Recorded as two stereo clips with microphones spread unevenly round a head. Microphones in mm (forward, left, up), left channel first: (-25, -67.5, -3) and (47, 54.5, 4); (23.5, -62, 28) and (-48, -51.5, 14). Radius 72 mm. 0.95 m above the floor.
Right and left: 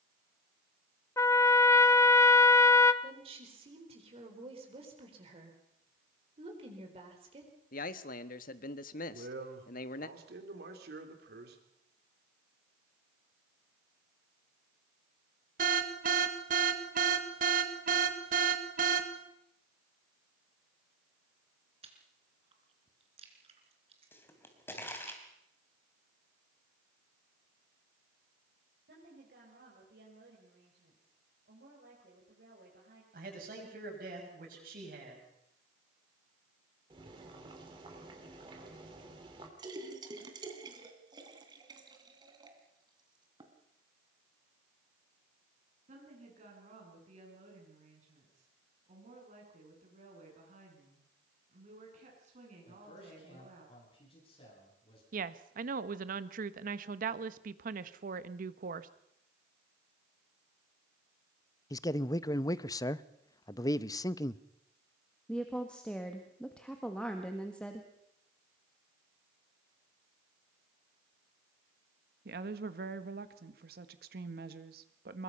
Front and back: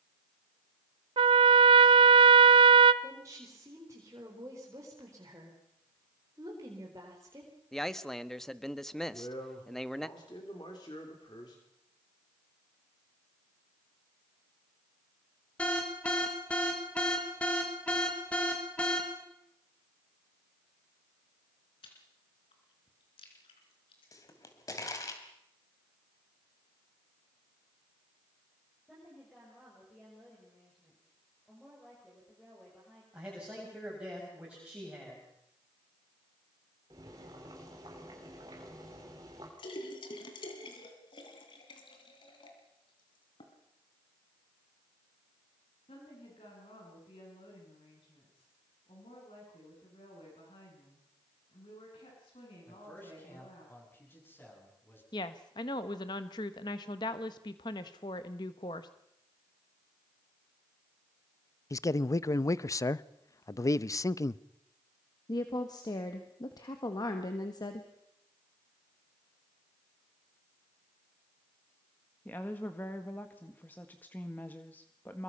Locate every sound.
1.2 s a trumpet: 165° left, 0.6 m
3.0 s a woman speaking: 115° left, 4 m
7.7 s a man speaking: 95° right, 1.2 m
9.1 s a man speaking: 45° left, 3.5 m
15.6 s an alarm: 75° left, 2 m
21.8 s chewing: 10° left, 3.5 m
24.1 s a pop: 45° right, 3 m
28.9 s a woman speaking: 80° left, 5 m
33.1 s a man speaking: 95° left, 7.5 m
36.9 s boiling: 120° left, 3 m
39.6 s a splash: straight ahead, 3 m
45.9 s a woman speaking: 20° left, 8.5 m
52.6 s a man speaking: 70° right, 10 m
55.1 s a woman speaking: 35° left, 1.0 m
61.7 s a man speaking: 55° right, 0.6 m
65.3 s a woman speaking: 40° right, 1.6 m
72.2 s a woman speaking: 70° left, 1.4 m